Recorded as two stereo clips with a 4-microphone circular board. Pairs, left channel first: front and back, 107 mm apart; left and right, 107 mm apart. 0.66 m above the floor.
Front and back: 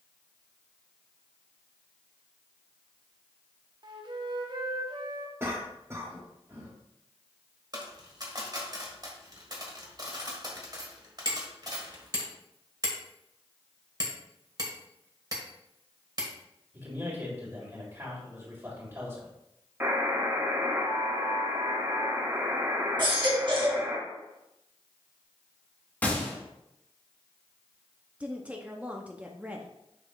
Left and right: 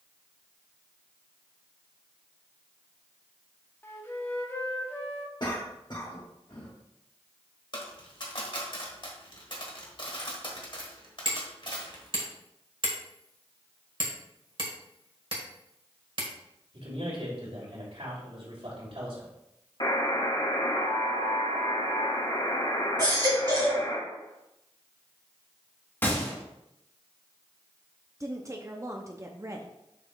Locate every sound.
3.8 s a flute: 150° left, 0.8 m
5.4 s a cough: 120° left, 1.4 m
7.7 s a dropped coin: 130° left, 1.5 m
11.2 s hammering: 130° right, 1.6 m
16.7 s a man speaking: 115° right, 3 m
19.8 s a buzzer: 115° left, 1.5 m
23.0 s a baby crying: 140° right, 2.5 m
26.0 s a gunshot: 50° left, 1.1 m
28.2 s a woman speaking: 115° right, 0.6 m